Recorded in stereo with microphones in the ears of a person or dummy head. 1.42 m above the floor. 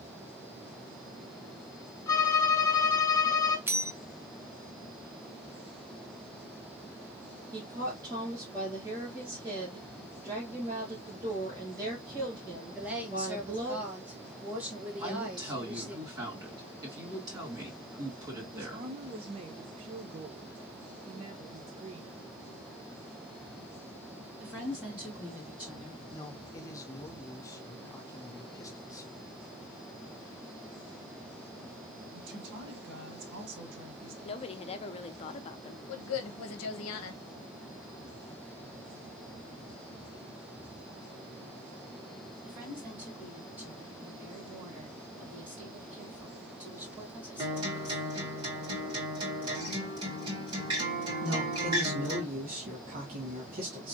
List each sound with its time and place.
2.1 s a violin: 15° left (ahead or behind), 0.8 m
3.7 s a bell: 10° right (ahead or behind), 0.5 m
7.5 s a woman speaking: 20° right (ahead or behind), 1.5 m
12.8 s a woman speaking: 10° right (ahead or behind), 1.4 m
15.0 s a woman speaking: 25° right (ahead or behind), 3 m
18.5 s a woman speaking: 35° right (ahead or behind), 0.6 m
24.4 s a woman speaking: 5° right (ahead or behind), 3 m
26.1 s a man speaking: 20° left (ahead or behind), 0.7 m
32.1 s a woman speaking: 70° right (ahead or behind), 2 m
34.2 s a woman speaking: 35° left (ahead or behind), 0.5 m
35.9 s a woman speaking: 80° left, 0.9 m
42.4 s a woman speaking: 10° right (ahead or behind), 3 m
47.4 s a guitar: 25° right (ahead or behind), 2.5 m
51.2 s a man speaking: 45° right (ahead or behind), 1.4 m